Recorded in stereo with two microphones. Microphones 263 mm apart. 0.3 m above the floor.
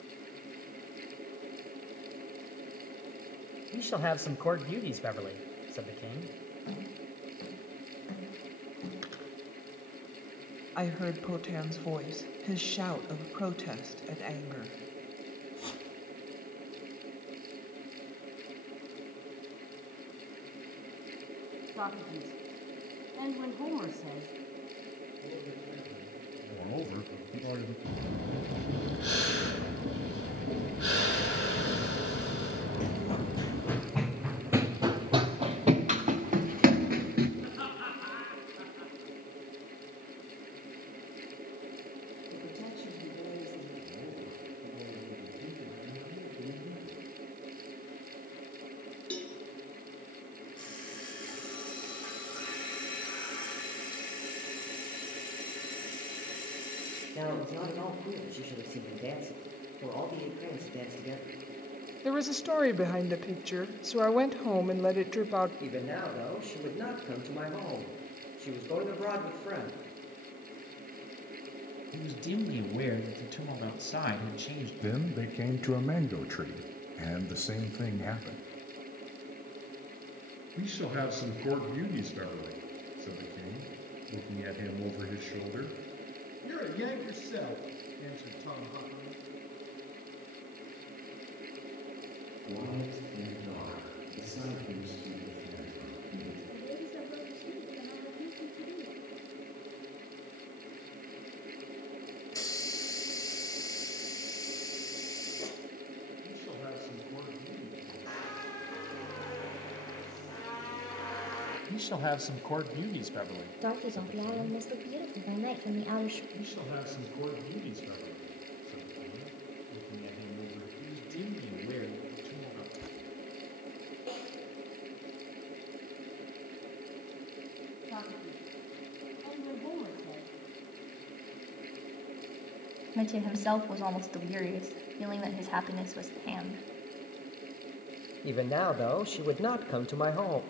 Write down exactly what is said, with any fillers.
"You shall have some court beauties, Beverly," said the king. I heard Potan's voice, his shout of protest and anger. Socrates, and when Homer says, "Moreover, the art of the..." Now, it was not at all queer that she should have seen him dancing, for all the eight parents had danced together. There was a story behind the picture, so I went home and let it drip out. Even now, though, she would not come to my home. She was going abroad with friends. He was dimly aware that the tumult outside had changed. Then they came to a mango tree, and the same thing happened. "We shall have some court beauties, Beverly," said the king, looking at him over his shoulder. "You're a Yank yourself," answered Tom hotly. Quiet and dark, beside him stood the phantom. The ladies have grown to speak, and I have reason to do it. "We shall have some court beauties." "We shall have some court beauties, Beverly." Dorothy on the island must look beautiful by night from the outer shore. "We shall have some court beauties, Beverly," said the king, looking at him over. He was dimly aware that the tumult outside. Socrates, and when Homer said, Mitton himself was almost delirious, feeling that his happiness was at hand. Even now, though, she would not come to my home.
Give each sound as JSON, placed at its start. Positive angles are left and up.
{"t": 3.7, "sound": "a man speaking", "side_deg": 10, "distance_m": 1.0}
{"t": 6.7, "sound": "footsteps", "side_deg": 45, "distance_m": 5.0}
{"t": 9.0, "sound": "a dropped coin", "side_deg": -10, "distance_m": 1.6}
{"t": 10.8, "sound": "a woman speaking", "side_deg": 5, "distance_m": 1.6}
{"t": 15.6, "sound": "a whoosh", "side_deg": 20, "distance_m": 3.0}
{"t": 21.8, "sound": "a man speaking", "side_deg": -15, "distance_m": 2.5}
{"t": 25.2, "sound": "a man speaking", "side_deg": 35, "distance_m": 7.5}
{"t": 26.5, "sound": "a man speaking", "side_deg": 45, "distance_m": 1.5}
{"t": 27.9, "sound": "breathing", "side_deg": -60, "distance_m": 3.5}
{"t": 32.8, "sound": "running footsteps", "side_deg": 30, "distance_m": 1.2}
{"t": 37.4, "sound": "laughter", "side_deg": 60, "distance_m": 4.0}
{"t": 42.3, "sound": "a woman speaking", "side_deg": 75, "distance_m": 10.0}
{"t": 43.8, "sound": "a man speaking", "side_deg": -45, "distance_m": 7.5}
{"t": 49.1, "sound": "a cowbell", "side_deg": 5, "distance_m": 2.5}
{"t": 50.6, "sound": "an alarm clock", "side_deg": 20, "distance_m": 7.5}
{"t": 57.1, "sound": "a man speaking", "side_deg": 10, "distance_m": 8.0}
{"t": 62.0, "sound": "a woman speaking", "side_deg": 0, "distance_m": 0.9}
{"t": 65.6, "sound": "a man speaking", "side_deg": 0, "distance_m": 6.0}
{"t": 71.9, "sound": "a man speaking", "side_deg": 45, "distance_m": 1.9}
{"t": 74.8, "sound": "a man speaking", "side_deg": 10, "distance_m": 1.1}
{"t": 80.6, "sound": "a man speaking", "side_deg": -50, "distance_m": 5.5}
{"t": 86.4, "sound": "a man speaking", "side_deg": 55, "distance_m": 3.0}
{"t": 92.4, "sound": "a man speaking", "side_deg": -25, "distance_m": 7.5}
{"t": 96.5, "sound": "a woman speaking", "side_deg": 50, "distance_m": 4.0}
{"t": 102.3, "sound": "a hiss", "side_deg": 15, "distance_m": 1.8}
{"t": 106.2, "sound": "a man speaking", "side_deg": 10, "distance_m": 7.5}
{"t": 107.8, "sound": "a squeak", "side_deg": 15, "distance_m": 5.0}
{"t": 111.7, "sound": "a man speaking", "side_deg": 20, "distance_m": 1.4}
{"t": 113.6, "sound": "a woman speaking", "side_deg": -35, "distance_m": 1.2}
{"t": 116.3, "sound": "a man speaking", "side_deg": 75, "distance_m": 7.0}
{"t": 120.8, "sound": "a man speaking", "side_deg": 65, "distance_m": 5.0}
{"t": 122.7, "sound": "tearing paper", "side_deg": 0, "distance_m": 1.1}
{"t": 124.1, "sound": "a snare drum", "side_deg": -35, "distance_m": 8.0}
{"t": 127.9, "sound": "a man speaking", "side_deg": 20, "distance_m": 2.5}
{"t": 132.9, "sound": "a woman speaking", "side_deg": -5, "distance_m": 1.8}
{"t": 138.2, "sound": "a man speaking", "side_deg": 20, "distance_m": 0.9}